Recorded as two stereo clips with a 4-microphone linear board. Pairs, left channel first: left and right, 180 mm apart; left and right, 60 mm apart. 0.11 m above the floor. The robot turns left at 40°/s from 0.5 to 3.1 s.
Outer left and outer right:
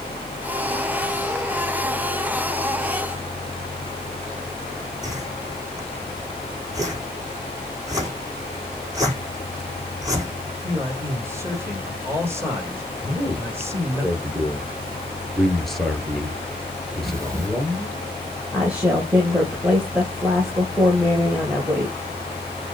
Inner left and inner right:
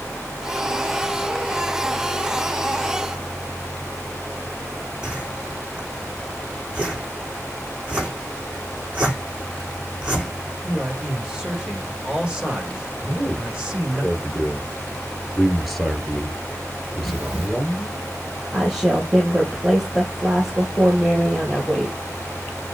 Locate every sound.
5.0 s a whoosh: 20° right (ahead or behind), 5.5 m
10.6 s a man speaking: 15° right (ahead or behind), 4 m
13.0 s a man speaking: centre (ahead or behind), 2.5 m
17.1 s breathing: 20° right (ahead or behind), 3 m
18.5 s a woman speaking: 5° right (ahead or behind), 3 m